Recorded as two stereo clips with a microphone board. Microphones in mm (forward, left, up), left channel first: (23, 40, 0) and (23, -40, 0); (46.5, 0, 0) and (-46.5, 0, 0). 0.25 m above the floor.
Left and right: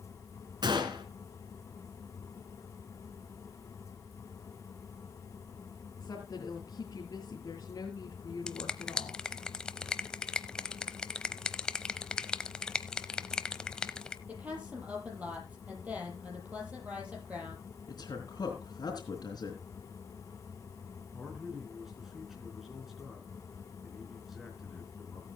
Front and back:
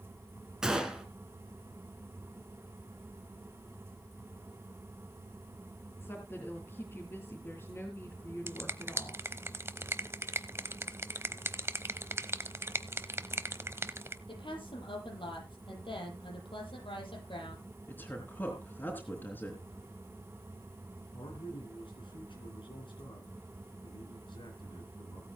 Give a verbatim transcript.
Except that it'll keep you busy. There's no need for you to work at all. They passed some open lots, and then, on a pleasant rise of ground... It's her hoof. That's what does it. Hard hitting was the feature of his own style, and he exacted it from others.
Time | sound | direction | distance
0.6 | a gunshot | 95° right | 2.5 m
6.0 | a woman speaking | 55° left | 3 m
8.5 | a finger snap | 160° left | 0.8 m
14.3 | a woman speaking | 20° right | 7.5 m
17.9 | a woman speaking | 65° left | 4 m
21.1 | a man speaking | 5° right | 3 m